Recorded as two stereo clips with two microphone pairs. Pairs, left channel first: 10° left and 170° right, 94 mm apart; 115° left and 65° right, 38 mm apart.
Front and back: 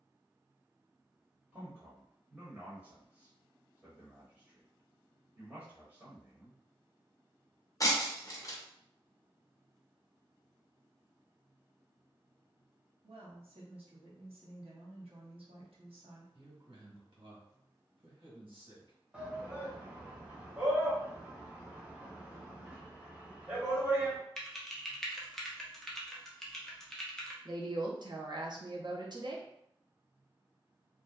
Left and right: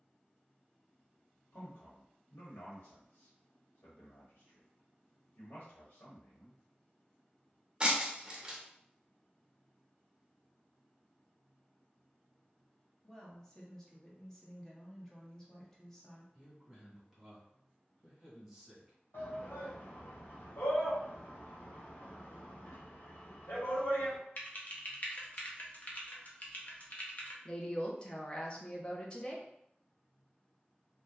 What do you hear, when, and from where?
1.5 s a man speaking: 120° left, 1.2 m
7.8 s breaking glass: 20° right, 0.6 m
13.0 s a woman speaking: 170° right, 1.1 m
16.3 s a man speaking: 150° right, 1.5 m
19.1 s a shout: 115° left, 1.4 m
24.4 s typing on a keyboard: 100° left, 0.7 m
27.4 s a woman speaking: 170° left, 0.7 m